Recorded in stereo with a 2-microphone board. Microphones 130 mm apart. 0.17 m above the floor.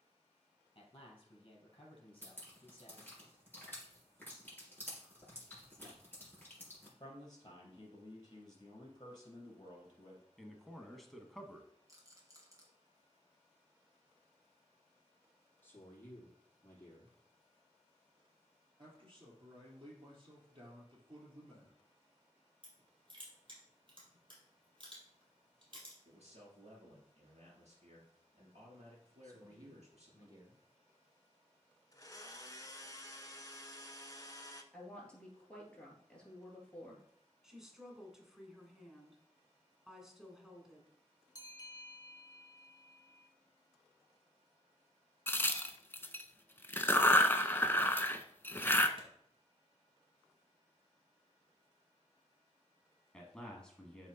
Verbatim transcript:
At last, when he had recovered himself, he said, From this time, he believed he was the only person in the world who had... In the corner stood a cupboard. So are you, my dear. After supper, I laid myself down at the foot of the bed. It was self-leveling in an atmosphere, and automatic flare so computers were sitting here. I want to be quite drunk, as we were before. She struggled to free her hand. I still held it. At last, when he had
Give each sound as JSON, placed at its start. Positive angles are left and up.
{"t": 0.8, "sound": "a man speaking", "side_deg": 40, "distance_m": 3.5}
{"t": 2.2, "sound": "dripping", "side_deg": 15, "distance_m": 3.5}
{"t": 7.0, "sound": "a man speaking", "side_deg": 35, "distance_m": 3.5}
{"t": 10.4, "sound": "a man speaking", "side_deg": 0, "distance_m": 1.0}
{"t": 11.9, "sound": "a rattle", "side_deg": -30, "distance_m": 2.0}
{"t": 15.6, "sound": "a man speaking", "side_deg": 15, "distance_m": 4.0}
{"t": 18.8, "sound": "a man speaking", "side_deg": -45, "distance_m": 3.5}
{"t": 22.6, "sound": "crushing", "side_deg": -40, "distance_m": 3.5}
{"t": 26.1, "sound": "a man speaking", "side_deg": -60, "distance_m": 3.5}
{"t": 29.2, "sound": "a man speaking", "side_deg": -30, "distance_m": 2.5}
{"t": 31.9, "sound": "a blender", "side_deg": 30, "distance_m": 0.7}
{"t": 34.7, "sound": "a woman speaking", "side_deg": 10, "distance_m": 3.0}
{"t": 37.4, "sound": "a woman speaking", "side_deg": -5, "distance_m": 1.7}
{"t": 41.4, "sound": "a bell", "side_deg": 35, "distance_m": 0.9}
{"t": 45.3, "sound": "a crack", "side_deg": 15, "distance_m": 0.6}
{"t": 49.0, "sound": "a clap", "side_deg": -45, "distance_m": 1.9}
{"t": 53.1, "sound": "a man speaking", "side_deg": 5, "distance_m": 1.3}